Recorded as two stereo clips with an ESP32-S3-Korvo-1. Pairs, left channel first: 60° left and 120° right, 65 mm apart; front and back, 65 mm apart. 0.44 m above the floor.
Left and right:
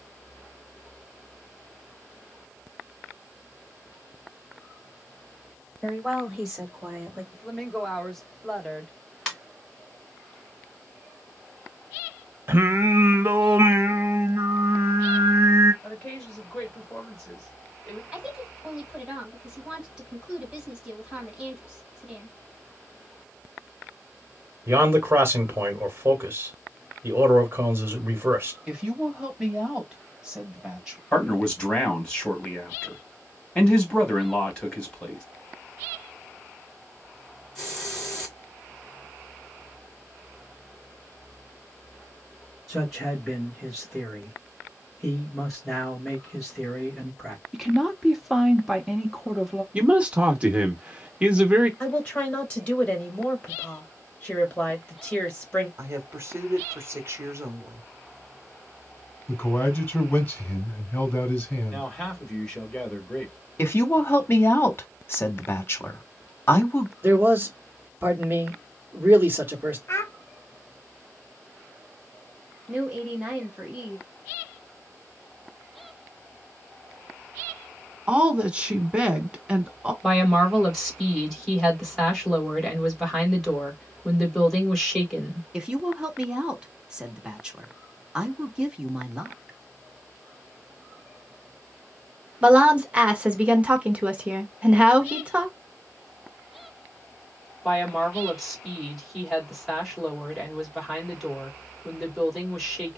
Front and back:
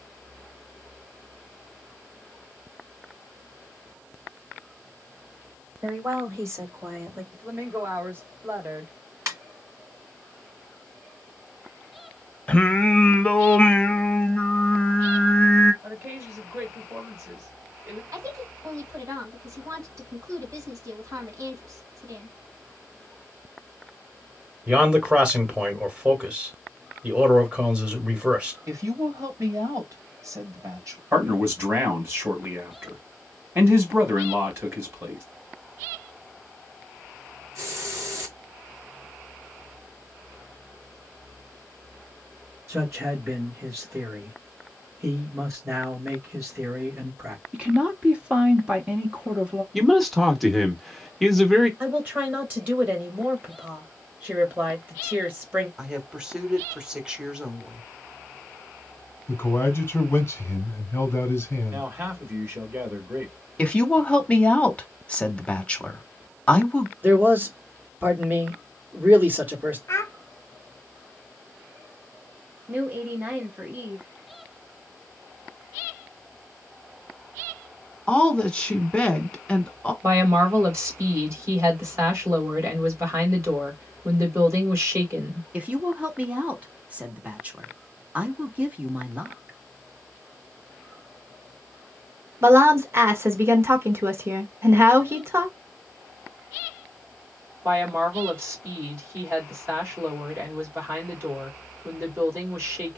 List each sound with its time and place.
5.8 s a woman speaking: 145° left, 3 m; by 7.2 s 165° right, 1.6 m
7.3 s a woman speaking: 145° left, 1.3 m
9.3 s a ringtone: 145° left, 2 m
12.5 s singing: 70° right, 0.6 m
15.8 s a woman speaking: 135° left, 2.5 m
18.1 s a woman speaking: 160° left, 3 m
24.7 s a man speaking: 120° right, 1.5 m
28.7 s a woman speaking: 160° left, 2.5 m
31.1 s a man speaking: 135° left, 2.5 m
37.5 s a hiss: 140° left, 2.5 m
42.7 s a man speaking: 145° left, 2.5 m
47.5 s a woman speaking: 155° left, 0.9 m
49.7 s a man speaking: 90° right, 0.9 m
51.8 s a woman speaking: 125° left, 1.9 m
55.8 s a woman speaking: 110° right, 1.3 m
59.3 s a man speaking: straight ahead, 1.3 m
61.7 s a man speaking: 135° left, 1.5 m
63.6 s a woman speaking: 60° left, 1.0 m
67.0 s a man speaking: 145° right, 1.3 m
69.9 s a child speaking: 30° left, 0.7 m
72.7 s a woman speaking: 175° right, 1.2 m
78.1 s a woman speaking: 65° right, 1.1 m
80.0 s a woman speaking: 145° left, 2.5 m
85.5 s a woman speaking: 175° right, 1.1 m
92.4 s a woman speaking: 175° right, 0.9 m
97.6 s a woman speaking: 150° left, 2 m